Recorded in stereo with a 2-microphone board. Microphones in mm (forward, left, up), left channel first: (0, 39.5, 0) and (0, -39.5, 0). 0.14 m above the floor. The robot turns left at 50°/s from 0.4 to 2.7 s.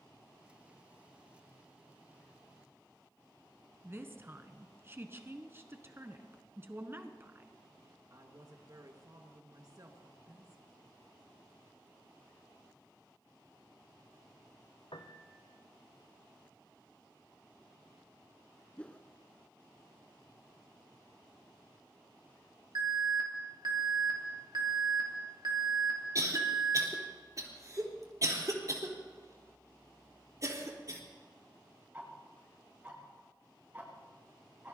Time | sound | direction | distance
3.8 | a woman speaking | 30° right (ahead or behind) | 1.3 m
8.1 | a woman speaking | 50° right (ahead or behind) | 2 m
14.9 | a piano | 80° left | 0.8 m
18.8 | a whoosh | 15° left (ahead or behind) | 0.7 m
22.8 | an alarm | 60° right (ahead or behind) | 3 m
26.1 | a cough | 45° right (ahead or behind) | 4 m
31.9 | ticking | 20° right (ahead or behind) | 5.5 m